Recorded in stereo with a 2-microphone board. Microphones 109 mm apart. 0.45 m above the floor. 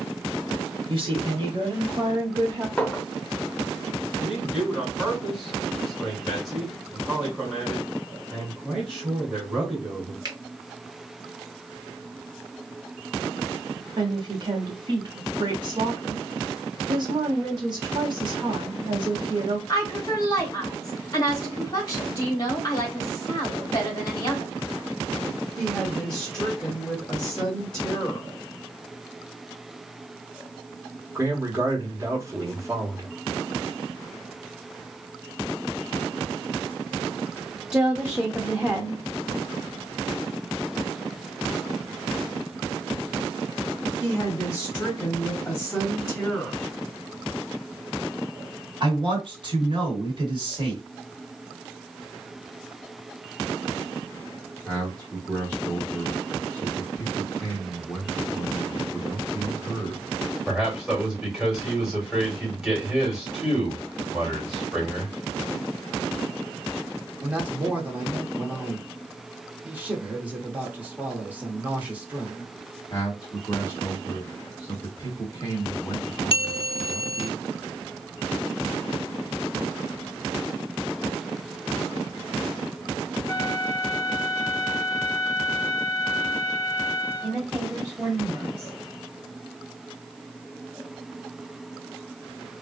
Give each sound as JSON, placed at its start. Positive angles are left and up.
{"t": 0.9, "sound": "a woman speaking", "side_deg": -55, "distance_m": 1.9}
{"t": 2.8, "sound": "a clink", "side_deg": 10, "distance_m": 0.8}
{"t": 4.2, "sound": "a man speaking", "side_deg": 5, "distance_m": 2.0}
{"t": 10.2, "sound": "a finger snap", "side_deg": -35, "distance_m": 0.8}
{"t": 14.0, "sound": "a woman speaking", "side_deg": -45, "distance_m": 1.1}
{"t": 19.7, "sound": "a woman speaking", "side_deg": 35, "distance_m": 1.6}
{"t": 25.6, "sound": "a woman speaking", "side_deg": 10, "distance_m": 1.0}
{"t": 31.1, "sound": "a man speaking", "side_deg": -25, "distance_m": 1.1}
{"t": 37.7, "sound": "a woman speaking", "side_deg": -10, "distance_m": 0.8}
{"t": 44.0, "sound": "a woman speaking", "side_deg": 15, "distance_m": 1.1}
{"t": 48.8, "sound": "a man speaking", "side_deg": -45, "distance_m": 1.4}
{"t": 54.6, "sound": "a man speaking", "side_deg": 10, "distance_m": 1.3}
{"t": 60.5, "sound": "a man speaking", "side_deg": -5, "distance_m": 1.8}
{"t": 67.2, "sound": "a man speaking", "side_deg": -15, "distance_m": 0.9}
{"t": 72.9, "sound": "a man speaking", "side_deg": 35, "distance_m": 1.1}
{"t": 76.3, "sound": "a bell", "side_deg": 55, "distance_m": 0.5}
{"t": 83.3, "sound": "a flute", "side_deg": -20, "distance_m": 1.5}
{"t": 87.2, "sound": "a woman speaking", "side_deg": -15, "distance_m": 1.5}